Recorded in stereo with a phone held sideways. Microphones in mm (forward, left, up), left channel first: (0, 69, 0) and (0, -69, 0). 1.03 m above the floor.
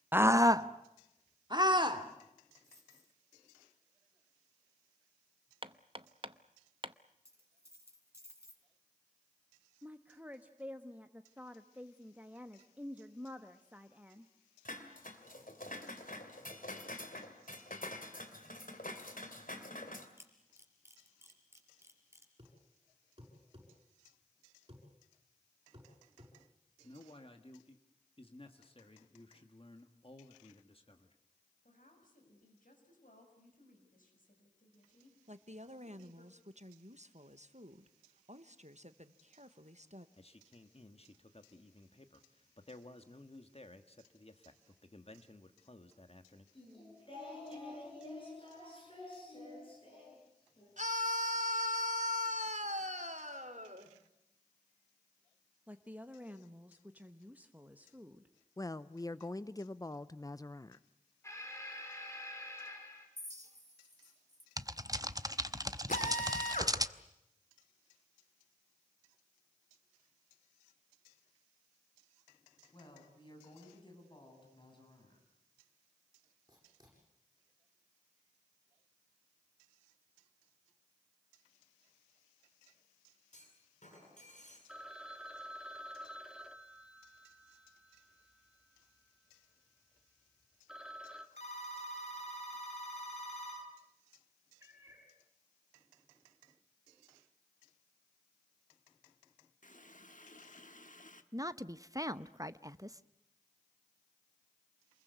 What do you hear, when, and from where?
0.1 s a scream: 15° right (ahead or behind), 0.5 m; by 2.0 s 35° right (ahead or behind), 3 m
2.6 s a dropped coin: 20° right (ahead or behind), 4.5 m
5.6 s hammering: 40° right (ahead or behind), 0.7 m
7.2 s a dropped coin: 20° right (ahead or behind), 4 m
9.8 s a woman speaking: 10° right (ahead or behind), 1.0 m
14.7 s dishes clattering: 85° left, 2.5 m
20.2 s a camera shutter: 20° right (ahead or behind), 3 m
22.4 s a thud: 35° right (ahead or behind), 6.5 m
26.8 s a man speaking: 45° left (ahead or behind), 1.6 m
31.6 s a woman speaking: 75° left (ahead or behind), 6.5 m
35.3 s a woman speaking: 55° right (ahead or behind), 1.2 m
40.2 s a man speaking: 45° left (ahead or behind), 1.5 m
46.5 s singing: 40° left (ahead or behind), 9 m
50.8 s a scream: 60° right (ahead or behind), 3 m
55.7 s a woman speaking: 10° right (ahead or behind), 1.1 m
58.6 s a woman speaking: 25° left (ahead or behind), 0.6 m
61.2 s an alarm: 20° left (ahead or behind), 5 m
63.2 s a clink: 55° right (ahead or behind), 1.4 m
64.6 s typing on a keyboard: 25° right (ahead or behind), 0.7 m
65.9 s a drill: 70° left (ahead or behind), 2.5 m
72.7 s a woman speaking: 35° left (ahead or behind), 8.5 m
76.5 s writing: 25° right (ahead or behind), 8.5 m
83.3 s a clunk: 65° left (ahead or behind), 9.5 m
84.7 s a phone ringing: 5° right (ahead or behind), 1.5 m
91.4 s a phone ringing: 55° left (ahead or behind), 3 m
94.6 s a cat meowing: 20° right (ahead or behind), 6 m
99.6 s a running tap: 70° left (ahead or behind), 1.2 m
101.3 s a woman speaking: 25° right (ahead or behind), 0.7 m